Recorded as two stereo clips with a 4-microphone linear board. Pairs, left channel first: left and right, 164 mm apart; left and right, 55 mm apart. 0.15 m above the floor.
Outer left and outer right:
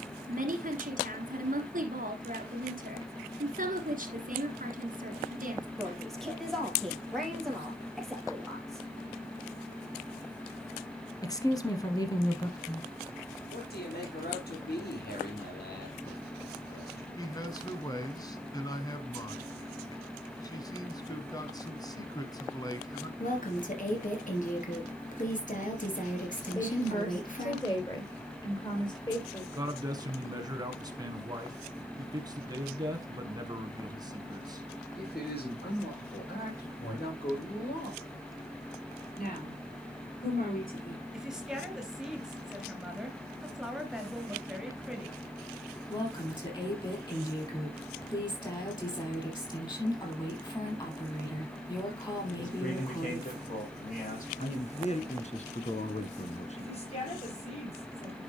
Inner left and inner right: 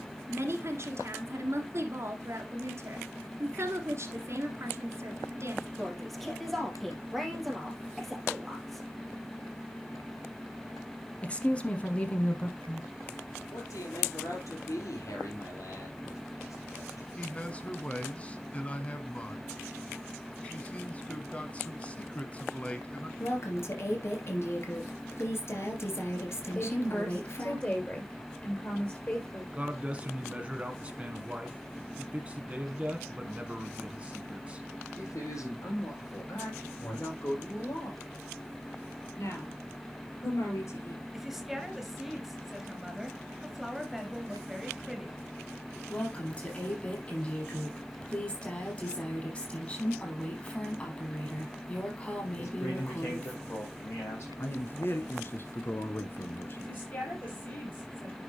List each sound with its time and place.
0.3 s a woman speaking: 50° right (ahead or behind), 1.8 m
5.8 s a woman speaking: centre (ahead or behind), 3 m
11.2 s a woman speaking: 20° left (ahead or behind), 1.1 m
13.5 s a man speaking: 70° left (ahead or behind), 4 m
17.2 s a man speaking: 25° left (ahead or behind), 1.1 m
23.2 s a woman speaking: 50° left (ahead or behind), 2.5 m
26.6 s a woman speaking: 25° left (ahead or behind), 4 m
29.5 s a man speaking: 20° right (ahead or behind), 1.2 m
35.0 s a woman speaking: 65° left (ahead or behind), 7 m
39.2 s a woman speaking: 60° left (ahead or behind), 4 m
41.1 s a woman speaking: 5° right (ahead or behind), 2.5 m
45.9 s a woman speaking: 25° left (ahead or behind), 5 m
52.4 s a man speaking: 50° left (ahead or behind), 6.5 m
54.4 s a man speaking: 40° left (ahead or behind), 1.4 m
56.6 s a woman speaking: 35° left (ahead or behind), 5 m